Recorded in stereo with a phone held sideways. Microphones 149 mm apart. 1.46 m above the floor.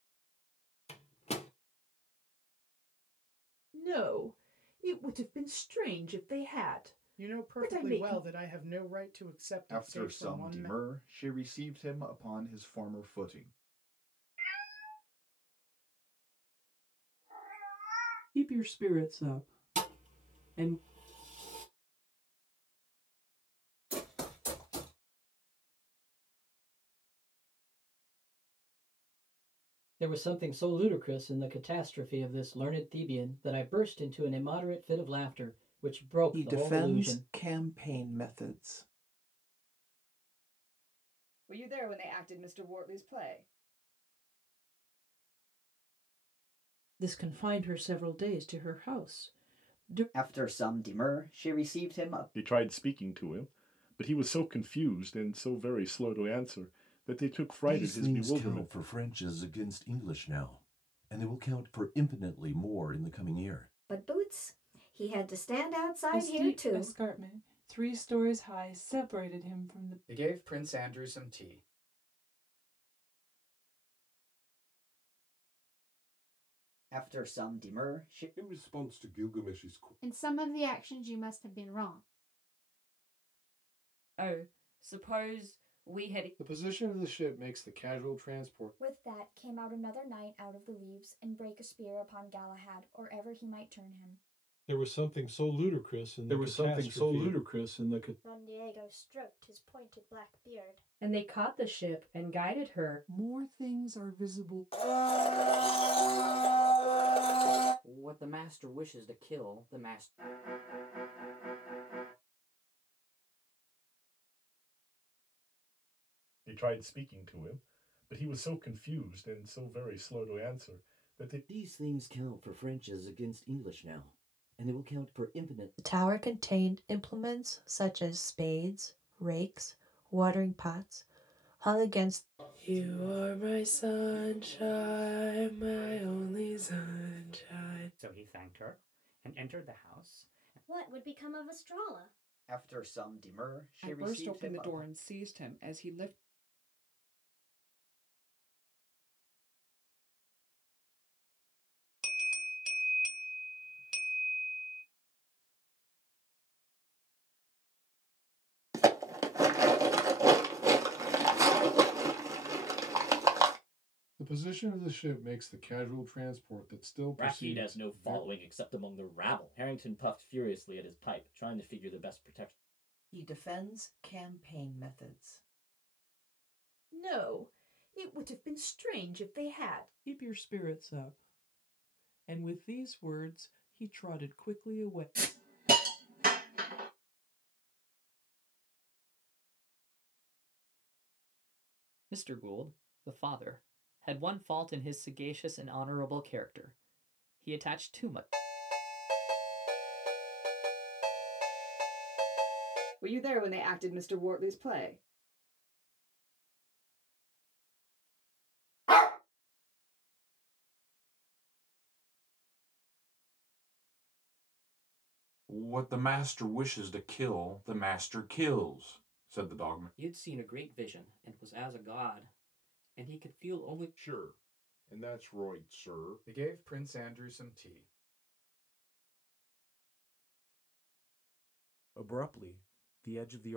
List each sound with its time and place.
0.9 s a microwave: 45° left (ahead or behind), 0.6 m
3.7 s a woman speaking: 85° right, 0.8 m
7.2 s a man speaking: 85° right, 0.8 m
9.7 s a man speaking: 10° right (ahead or behind), 1.6 m
14.4 s a cat meowing: 50° right (ahead or behind), 1.3 m
18.4 s a woman speaking: 25° right (ahead or behind), 2.5 m
19.8 s a thud: 50° right (ahead or behind), 2 m
23.9 s running footsteps: 10° right (ahead or behind), 1.6 m; by 24.9 s 30° left (ahead or behind), 1.8 m
30.0 s a man speaking: 55° right (ahead or behind), 1.4 m
36.3 s a woman speaking: 15° right (ahead or behind), 0.9 m
41.5 s a woman speaking: 55° right (ahead or behind), 1.1 m
47.0 s a woman speaking: 65° right (ahead or behind), 0.6 m
50.1 s a man speaking: 5° left (ahead or behind), 0.9 m
52.4 s a man speaking: 5° left (ahead or behind), 0.6 m
57.6 s a man speaking: 20° left (ahead or behind), 0.6 m
63.9 s a woman speaking: 5° left (ahead or behind), 1.2 m
66.1 s a woman speaking: 25° right (ahead or behind), 1.7 m
70.1 s a man speaking: 30° right (ahead or behind), 2 m
76.9 s a man speaking: 70° right (ahead or behind), 1.3 m
78.4 s a man speaking: 35° right (ahead or behind), 1.7 m
80.0 s a woman speaking: 20° left (ahead or behind), 0.6 m
84.2 s a woman speaking: 60° right (ahead or behind), 0.8 m
86.4 s a man speaking: 65° right (ahead or behind), 1.5 m
88.8 s a woman speaking: 75° right (ahead or behind), 1.4 m
94.7 s a man speaking: 50° left (ahead or behind), 1.0 m
96.3 s a man speaking: 20° right (ahead or behind), 1.7 m
98.2 s a woman speaking: 25° right (ahead or behind), 2 m
101.0 s a woman speaking: 65° right (ahead or behind), 1.2 m
103.1 s a woman speaking: 30° right (ahead or behind), 0.8 m
104.7 s a blender: 40° left (ahead or behind), 0.6 m
107.8 s a man speaking: 35° right (ahead or behind), 1.1 m
110.2 s a violin: 10° right (ahead or behind), 1.8 m
116.5 s a man speaking: 30° right (ahead or behind), 2 m
121.5 s a man speaking: 50° right (ahead or behind), 0.5 m
125.8 s a woman speaking: 20° right (ahead or behind), 0.7 m
132.4 s singing: 10° left (ahead or behind), 1.3 m
138.0 s a man speaking: 70° right (ahead or behind), 0.9 m
140.7 s a woman speaking: 70° right (ahead or behind), 1.7 m
142.5 s a man speaking: 5° right (ahead or behind), 1.5 m
143.8 s a woman speaking: 60° right (ahead or behind), 0.7 m
152.0 s a bell: centre (ahead or behind), 1.7 m
158.7 s dishes clattering: 20° right (ahead or behind), 0.5 m
164.2 s a man speaking: 75° right (ahead or behind), 2 m
167.2 s a man speaking: 70° left (ahead or behind), 0.7 m
173.1 s a woman speaking: 5° left (ahead or behind), 1.3 m
176.9 s a woman speaking: 80° right, 1.2 m
180.1 s a woman speaking: 70° left (ahead or behind), 0.5 m
185.2 s a hiss: 75° right (ahead or behind), 1.5 m
192.1 s a man speaking: 55° right (ahead or behind), 0.5 m
198.3 s a ringtone: 55° right (ahead or behind), 1.9 m
203.0 s a woman speaking: 50° right (ahead or behind), 0.6 m
208.9 s a dog barking: 30° left (ahead or behind), 1.3 m
215.5 s a man speaking: 20° right (ahead or behind), 1.4 m
220.0 s a man speaking: 60° right (ahead or behind), 1.3 m
224.0 s a man speaking: 45° left (ahead or behind), 1.1 m
226.3 s a man speaking: 30° right (ahead or behind), 1.9 m
232.0 s a man speaking: 15° left (ahead or behind), 0.5 m